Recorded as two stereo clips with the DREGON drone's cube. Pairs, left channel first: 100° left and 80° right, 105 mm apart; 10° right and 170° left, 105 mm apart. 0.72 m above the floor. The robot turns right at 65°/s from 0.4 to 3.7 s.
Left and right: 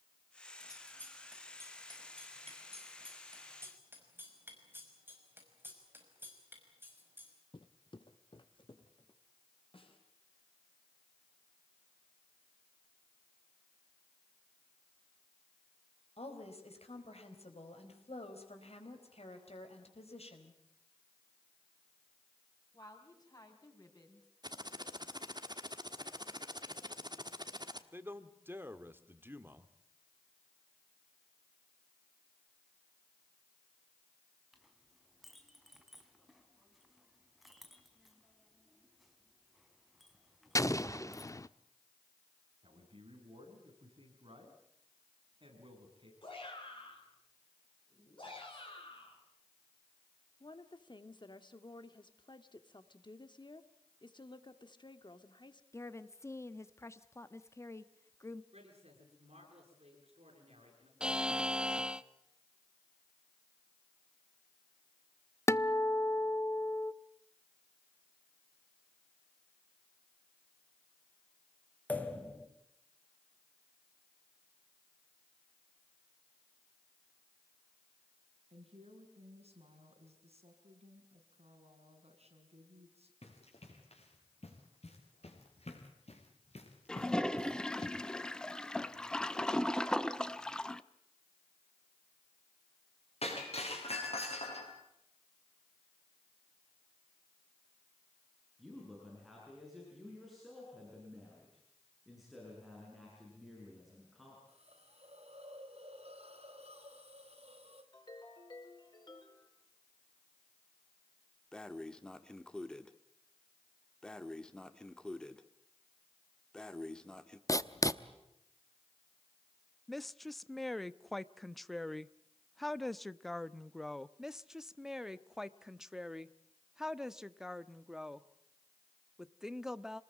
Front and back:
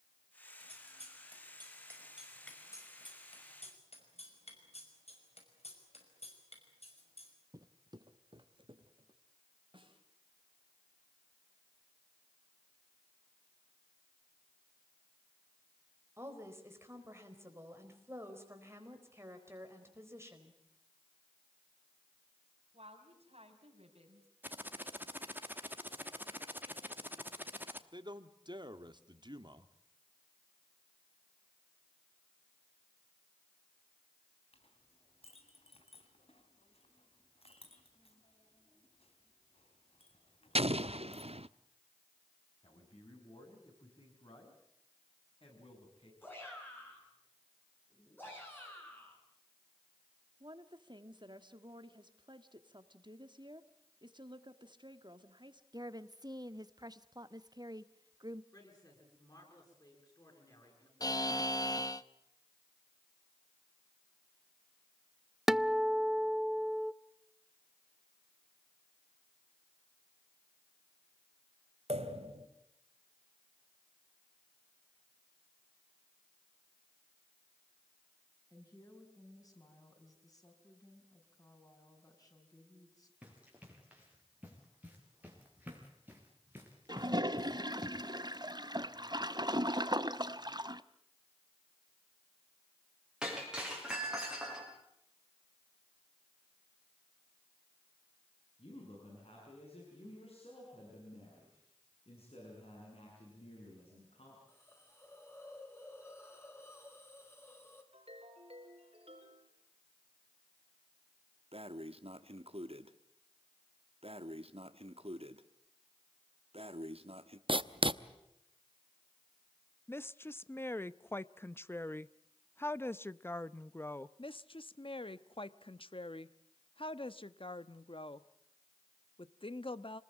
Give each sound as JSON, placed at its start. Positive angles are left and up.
{"t": 0.6, "sound": "scissors", "azimuth_deg": 150, "distance_m": 5.5}
{"t": 7.5, "sound": "footsteps", "azimuth_deg": 125, "distance_m": 1.2}
{"t": 9.7, "sound": "a snare drum", "azimuth_deg": 130, "distance_m": 5.0}
{"t": 16.2, "sound": "a woman speaking", "azimuth_deg": 105, "distance_m": 4.5}
{"t": 22.7, "sound": "a woman speaking", "azimuth_deg": 150, "distance_m": 5.5}
{"t": 24.4, "sound": "typing on a keyboard", "azimuth_deg": -120, "distance_m": 1.2}
{"t": 27.9, "sound": "a man speaking", "azimuth_deg": -145, "distance_m": 1.5}
{"t": 34.5, "sound": "a clink", "azimuth_deg": 10, "distance_m": 3.0}
{"t": 40.5, "sound": "an explosion", "azimuth_deg": 155, "distance_m": 0.6}
{"t": 42.6, "sound": "a man speaking", "azimuth_deg": -45, "distance_m": 7.0}
{"t": 46.2, "sound": "a shout", "azimuth_deg": 60, "distance_m": 10.0}
{"t": 50.4, "sound": "a woman speaking", "azimuth_deg": 135, "distance_m": 1.7}
{"t": 55.7, "sound": "a woman speaking", "azimuth_deg": 145, "distance_m": 1.1}
{"t": 58.5, "sound": "a woman speaking", "azimuth_deg": -60, "distance_m": 9.5}
{"t": 61.0, "sound": "a buzzer", "azimuth_deg": -5, "distance_m": 0.8}
{"t": 65.5, "sound": "a guitar", "azimuth_deg": 85, "distance_m": 0.6}
{"t": 71.9, "sound": "a pop", "azimuth_deg": 175, "distance_m": 2.5}
{"t": 78.5, "sound": "a woman speaking", "azimuth_deg": -65, "distance_m": 5.5}
{"t": 83.2, "sound": "running footsteps", "azimuth_deg": 90, "distance_m": 6.0}
{"t": 86.9, "sound": "a toilet flushing", "azimuth_deg": 180, "distance_m": 0.7}
{"t": 93.2, "sound": "breaking glass", "azimuth_deg": 85, "distance_m": 6.5}
{"t": 98.6, "sound": "a man speaking", "azimuth_deg": 10, "distance_m": 7.0}
{"t": 104.5, "sound": "a hiss", "azimuth_deg": -75, "distance_m": 4.0}
{"t": 107.9, "sound": "a ringtone", "azimuth_deg": 150, "distance_m": 6.0}
{"t": 111.5, "sound": "breathing", "azimuth_deg": -175, "distance_m": 1.2}
{"t": 117.5, "sound": "writing", "azimuth_deg": 150, "distance_m": 0.7}
{"t": 119.9, "sound": "a woman speaking", "azimuth_deg": 15, "distance_m": 0.5}
{"t": 124.2, "sound": "a woman speaking", "azimuth_deg": 5, "distance_m": 0.8}